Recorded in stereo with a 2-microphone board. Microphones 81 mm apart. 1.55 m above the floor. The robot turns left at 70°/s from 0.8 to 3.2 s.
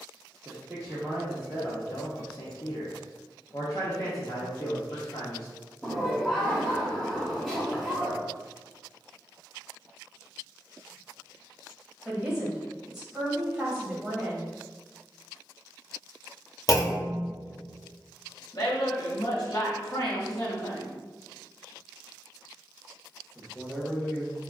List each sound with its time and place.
0.5 s a man speaking: 140° right, 0.6 m; by 5.5 s 50° left, 0.6 m
5.8 s laughter: 5° left (ahead or behind), 0.6 m
12.1 s a woman speaking: 5° right (ahead or behind), 1.4 m
16.7 s a clunk: 45° left (ahead or behind), 0.6 m
18.5 s a woman speaking: 50° left (ahead or behind), 1.6 m
23.4 s a man speaking: 20° left (ahead or behind), 0.9 m